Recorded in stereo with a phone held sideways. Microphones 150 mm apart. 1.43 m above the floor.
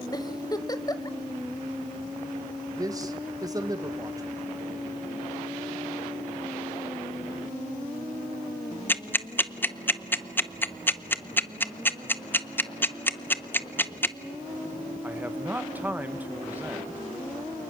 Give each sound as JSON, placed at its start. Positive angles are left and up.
{"t": 0.1, "sound": "a giggle", "side_deg": 25, "distance_m": 1.4}
{"t": 2.8, "sound": "a man speaking", "side_deg": -25, "distance_m": 2.0}
{"t": 8.9, "sound": "ticking", "side_deg": 15, "distance_m": 0.8}
{"t": 15.0, "sound": "a man speaking", "side_deg": -10, "distance_m": 1.2}